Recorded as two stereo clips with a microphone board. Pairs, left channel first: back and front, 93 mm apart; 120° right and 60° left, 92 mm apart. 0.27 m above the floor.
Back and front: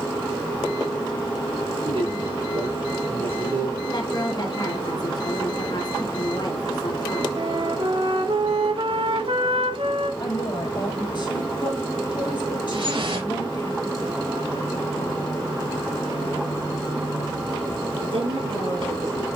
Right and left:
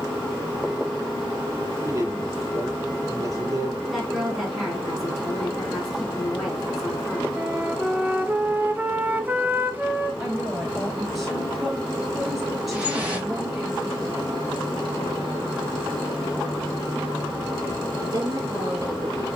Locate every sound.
1.9 s a man speaking: 10° left, 6 m
3.9 s a woman speaking: 145° left, 3 m
7.4 s a flute: 10° right, 0.7 m
10.2 s a woman speaking: 150° left, 5 m
12.7 s dripping: 15° right, 4 m
18.0 s a woman speaking: 10° left, 5.5 m